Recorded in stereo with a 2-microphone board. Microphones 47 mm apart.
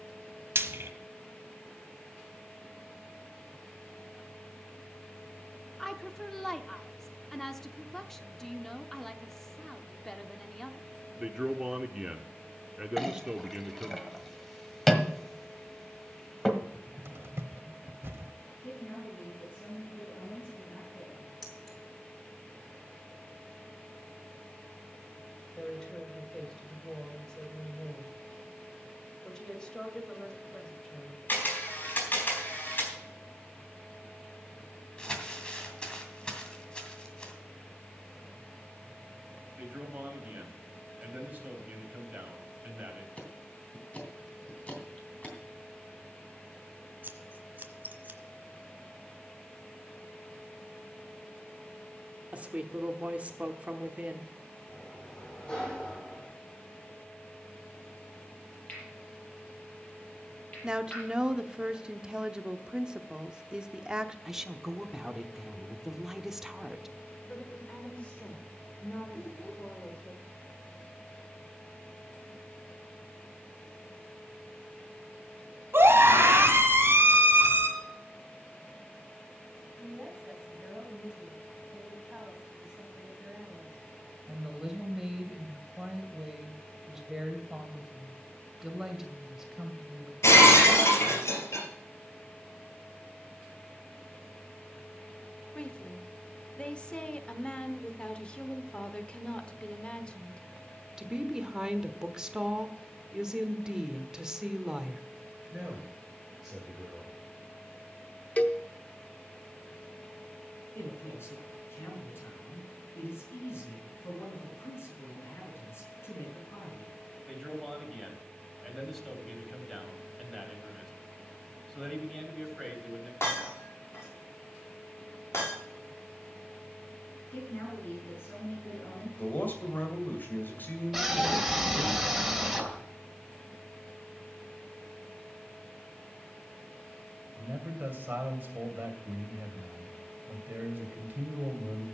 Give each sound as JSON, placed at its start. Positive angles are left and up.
{"t": 0.6, "sound": "frying", "side_deg": -65, "distance_m": 1.1}
{"t": 5.8, "sound": "a woman speaking", "side_deg": 10, "distance_m": 0.7}
{"t": 11.2, "sound": "a man speaking", "side_deg": -15, "distance_m": 0.8}
{"t": 13.0, "sound": "a clink", "side_deg": 5, "distance_m": 1.3}
{"t": 16.6, "sound": "a cupboard door", "side_deg": -60, "distance_m": 1.1}
{"t": 18.6, "sound": "a woman speaking", "side_deg": 35, "distance_m": 8.5}
{"t": 21.4, "sound": "keys jangling", "side_deg": 10, "distance_m": 3.5}
{"t": 25.6, "sound": "a woman speaking", "side_deg": 15, "distance_m": 2.0}
{"t": 31.3, "sound": "a camera shutter", "side_deg": 45, "distance_m": 4.0}
{"t": 35.0, "sound": "crumpling", "side_deg": 20, "distance_m": 2.5}
{"t": 39.5, "sound": "a man speaking", "side_deg": -30, "distance_m": 3.5}
{"t": 43.2, "sound": "ticking", "side_deg": 30, "distance_m": 3.0}
{"t": 47.0, "sound": "scissors", "side_deg": -45, "distance_m": 1.1}
{"t": 52.3, "sound": "a woman speaking", "side_deg": -30, "distance_m": 1.2}
{"t": 54.7, "sound": "a sliding door", "side_deg": 25, "distance_m": 8.5}
{"t": 58.7, "sound": "cutlery clinking", "side_deg": 35, "distance_m": 7.5}
{"t": 60.6, "sound": "a woman speaking", "side_deg": -15, "distance_m": 0.8}
{"t": 64.2, "sound": "a woman speaking", "side_deg": -10, "distance_m": 0.9}
{"t": 67.2, "sound": "a woman speaking", "side_deg": 25, "distance_m": 2.0}
{"t": 69.1, "sound": "a child speaking", "side_deg": 45, "distance_m": 7.0}
{"t": 75.7, "sound": "a scream", "side_deg": -60, "distance_m": 3.0}
{"t": 79.8, "sound": "a woman speaking", "side_deg": -15, "distance_m": 3.0}
{"t": 84.3, "sound": "a woman speaking", "side_deg": -10, "distance_m": 2.0}
{"t": 90.2, "sound": "breaking glass", "side_deg": 75, "distance_m": 3.0}
{"t": 95.5, "sound": "a woman speaking", "side_deg": 25, "distance_m": 1.0}
{"t": 101.0, "sound": "a woman speaking", "side_deg": -15, "distance_m": 1.2}
{"t": 105.5, "sound": "a man speaking", "side_deg": -10, "distance_m": 2.5}
{"t": 108.4, "sound": "a cowbell", "side_deg": 35, "distance_m": 0.9}
{"t": 110.8, "sound": "a man speaking", "side_deg": 60, "distance_m": 5.5}
{"t": 117.3, "sound": "a man speaking", "side_deg": 5, "distance_m": 3.0}
{"t": 123.2, "sound": "breaking glass", "side_deg": 65, "distance_m": 6.5}
{"t": 127.3, "sound": "a woman speaking", "side_deg": 45, "distance_m": 7.5}
{"t": 129.2, "sound": "a man speaking", "side_deg": 45, "distance_m": 2.5}
{"t": 130.9, "sound": "a scream", "side_deg": 0, "distance_m": 2.5}
{"t": 137.4, "sound": "a man speaking", "side_deg": -45, "distance_m": 2.5}